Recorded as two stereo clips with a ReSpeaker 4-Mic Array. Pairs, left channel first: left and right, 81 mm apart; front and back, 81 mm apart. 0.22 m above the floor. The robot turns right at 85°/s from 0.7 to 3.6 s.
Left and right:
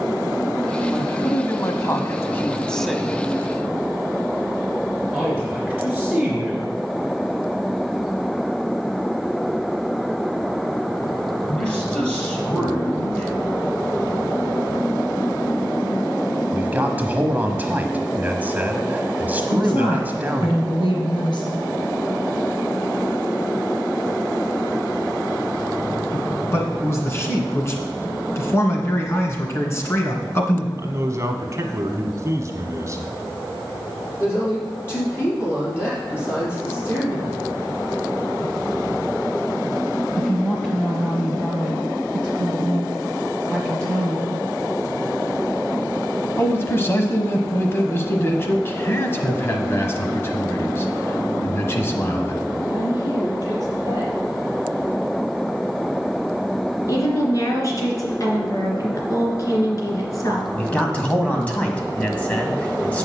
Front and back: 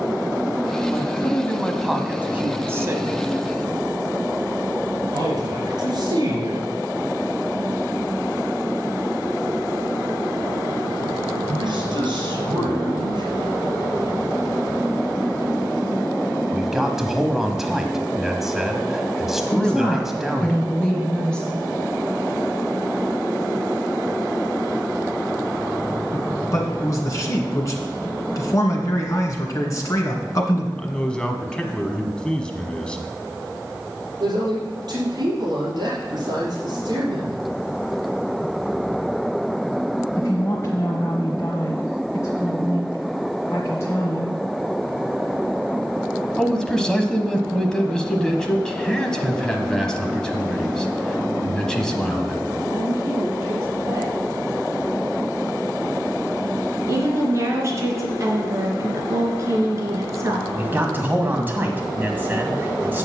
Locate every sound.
0.9 s a man speaking: 10° left, 1.1 m; by 3.1 s 165° right, 1.1 m
5.1 s a man speaking: 170° left, 2.5 m
11.5 s a man speaking: 160° left, 5 m
16.5 s a man speaking: 100° right, 1.2 m
19.5 s a woman speaking: 80° left, 3 m
26.1 s a man speaking: 40° left, 2 m
30.8 s a man speaking: 70° right, 1.4 m
34.2 s a woman speaking: 150° left, 5 m
40.2 s a woman speaking: 15° left, 1.4 m
46.4 s a man speaking: 75° left, 1.1 m
52.7 s a woman speaking: 125° left, 5 m
56.9 s a woman speaking: 130° left, 3 m
60.5 s a man speaking: 145° left, 1.7 m